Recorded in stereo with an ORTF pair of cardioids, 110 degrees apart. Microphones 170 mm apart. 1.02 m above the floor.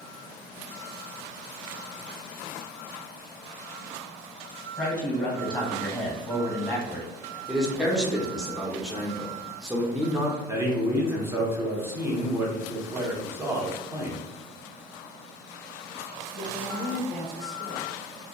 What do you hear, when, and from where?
4.8 s a man speaking: 5° left, 1.0 m
7.5 s a man speaking: 5° right, 0.6 m
10.5 s a man speaking: 15° right, 0.9 m
16.3 s a woman speaking: straight ahead, 0.9 m